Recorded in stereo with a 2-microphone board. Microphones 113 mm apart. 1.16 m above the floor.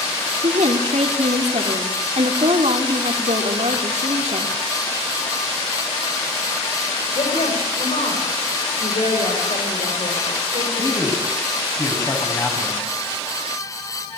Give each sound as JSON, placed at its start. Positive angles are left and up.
{"t": 0.4, "sound": "a woman speaking", "side_deg": -90, "distance_m": 2.5}
{"t": 7.2, "sound": "a woman speaking", "side_deg": 70, "distance_m": 6.0}
{"t": 10.8, "sound": "a man speaking", "side_deg": 25, "distance_m": 7.5}